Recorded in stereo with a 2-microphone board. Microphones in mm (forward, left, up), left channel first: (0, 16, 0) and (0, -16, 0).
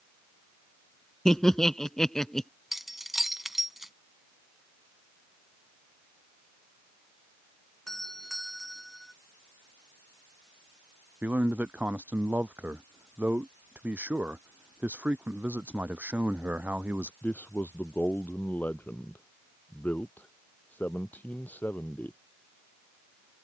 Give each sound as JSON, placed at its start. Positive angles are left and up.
{"t": 1.2, "sound": "laughter", "side_deg": 20}
{"t": 2.7, "sound": "keys jangling", "side_deg": -10}
{"t": 7.9, "sound": "a doorbell", "side_deg": 15}
{"t": 11.2, "sound": "a man speaking", "side_deg": -55}
{"t": 17.2, "sound": "a man speaking", "side_deg": 65}